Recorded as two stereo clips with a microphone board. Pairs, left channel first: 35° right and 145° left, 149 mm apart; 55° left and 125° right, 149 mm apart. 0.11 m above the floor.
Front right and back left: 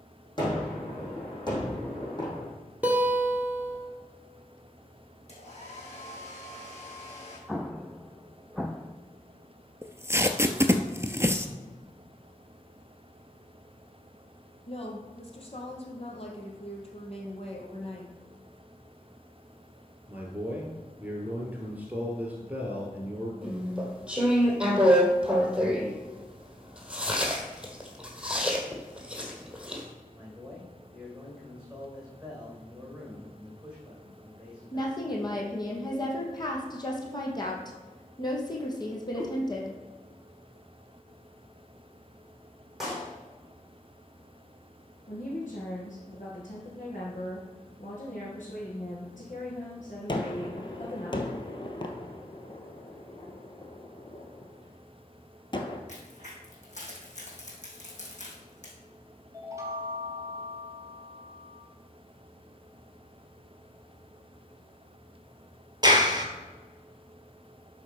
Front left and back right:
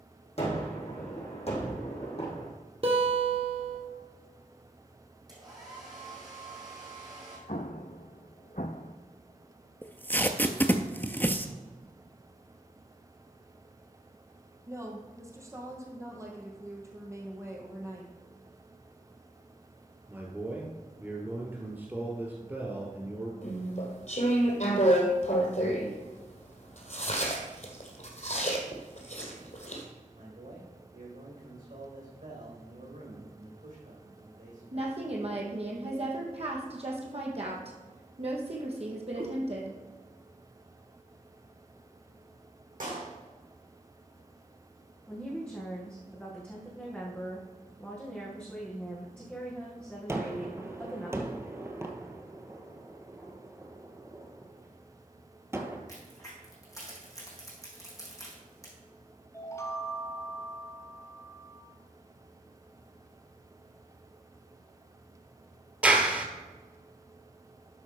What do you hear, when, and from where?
0.4 s a gunshot: 20° left, 4 m
2.8 s a guitar: 140° right, 1.7 m
5.3 s a hair dryer: 65° right, 3 m
7.5 s an explosion: 55° left, 0.6 m
9.8 s tape being pulled: 110° left, 0.6 m
14.7 s a woman speaking: 60° right, 2.0 m
20.1 s a man speaking: 165° right, 1.5 m
23.4 s chewing: 65° left, 1.7 m
30.1 s a man speaking: 130° right, 4 m
34.7 s a woman speaking: 90° right, 2 m
39.1 s a cat meowing: 115° right, 3.5 m
42.8 s a clap: 125° right, 4 m
45.1 s a woman speaking: 25° right, 2.5 m
50.1 s a gunshot: 65° right, 0.9 m
55.9 s a crack: 10° right, 3 m
59.3 s a chime: 100° left, 1.0 m
65.8 s a clap: 165° left, 1.1 m